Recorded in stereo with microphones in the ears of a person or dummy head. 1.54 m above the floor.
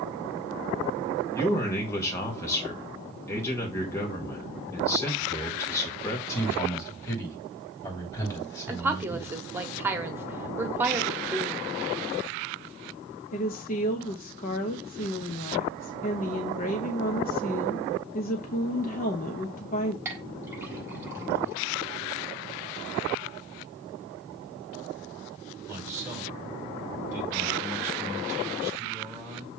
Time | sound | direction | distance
1.3 | a man speaking | 15° left (ahead or behind) | 1.6 m
6.3 | a man speaking | 15° left (ahead or behind) | 3 m
8.7 | a woman speaking | 15° right (ahead or behind) | 1.1 m
13.3 | a woman speaking | 40° left (ahead or behind) | 0.7 m
20.1 | a clink | 15° right (ahead or behind) | 4.5 m
25.7 | a man speaking | 15° right (ahead or behind) | 5 m